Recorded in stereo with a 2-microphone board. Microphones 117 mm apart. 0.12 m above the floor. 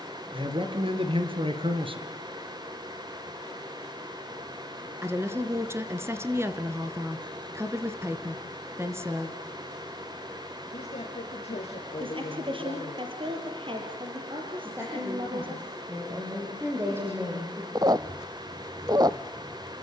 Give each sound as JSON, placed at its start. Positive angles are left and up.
{"t": 0.3, "sound": "a man speaking", "side_deg": -50, "distance_m": 2.5}
{"t": 5.0, "sound": "a woman speaking", "side_deg": -20, "distance_m": 1.5}
{"t": 10.7, "sound": "a woman speaking", "side_deg": 55, "distance_m": 3.5}
{"t": 12.0, "sound": "a woman speaking", "side_deg": -50, "distance_m": 3.0}
{"t": 14.7, "sound": "a woman speaking", "side_deg": -20, "distance_m": 5.5}
{"t": 17.8, "sound": "a squeak", "side_deg": -35, "distance_m": 0.6}